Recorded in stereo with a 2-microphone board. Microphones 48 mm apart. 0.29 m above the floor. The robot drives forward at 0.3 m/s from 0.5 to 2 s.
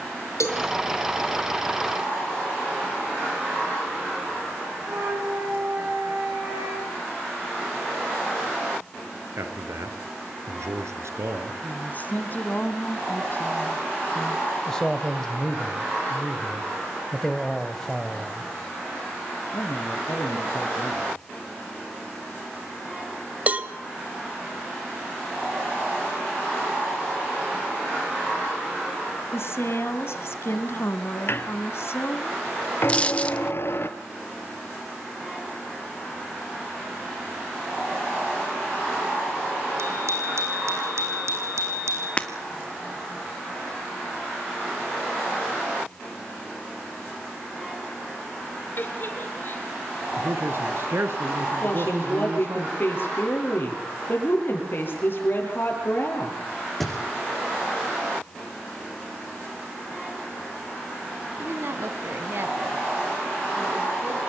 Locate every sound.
0.4 s a cowbell: 75° left (ahead or behind), 5.5 m
4.8 s a flute: 65° right (ahead or behind), 8 m
9.4 s a man speaking: 70° right (ahead or behind), 3.5 m
11.6 s a woman speaking: 35° left (ahead or behind), 3 m
14.7 s a man speaking: 10° left (ahead or behind), 1.8 m
19.5 s a man speaking: 65° left (ahead or behind), 4 m
23.5 s a cowbell: 35° right (ahead or behind), 1.4 m
29.3 s a woman speaking: 55° left (ahead or behind), 2.5 m
31.3 s a squeak: 50° left (ahead or behind), 1.9 m
32.9 s a dropped coin: 25° left (ahead or behind), 0.8 m
39.8 s a bicycle bell: 65° right (ahead or behind), 8.5 m
42.2 s breaking glass: 25° left (ahead or behind), 2 m
48.8 s a giggle: 45° left (ahead or behind), 3 m
50.2 s a man speaking: 55° right (ahead or behind), 2.5 m
51.6 s a woman speaking: 45° left (ahead or behind), 8 m
56.8 s a thud: 5° left (ahead or behind), 8 m
61.4 s a woman speaking: 50° right (ahead or behind), 2.5 m